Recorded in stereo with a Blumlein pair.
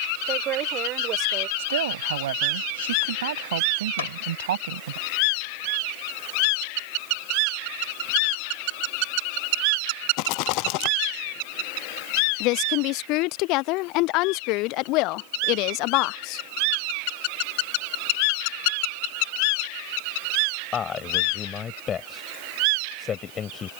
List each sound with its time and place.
0.3 s a woman speaking: 35° right
1.6 s a woman speaking: 60° right
4.0 s a clap: 60° left
10.2 s a rattle: 45° left
12.4 s a woman speaking: 40° left
20.7 s a man speaking: 25° left